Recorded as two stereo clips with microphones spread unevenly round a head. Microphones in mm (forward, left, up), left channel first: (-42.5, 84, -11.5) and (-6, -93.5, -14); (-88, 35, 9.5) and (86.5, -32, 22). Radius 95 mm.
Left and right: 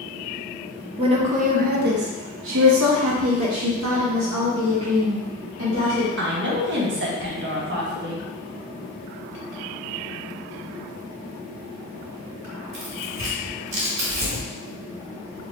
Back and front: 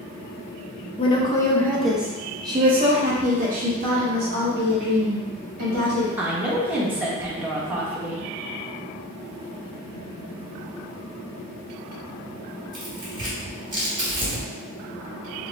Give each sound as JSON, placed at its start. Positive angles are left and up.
{"t": 1.0, "sound": "a woman speaking", "azimuth_deg": -140, "distance_m": 1.0}
{"t": 6.2, "sound": "a woman speaking", "azimuth_deg": -100, "distance_m": 1.1}
{"t": 12.7, "sound": "tearing paper", "azimuth_deg": -90, "distance_m": 1.5}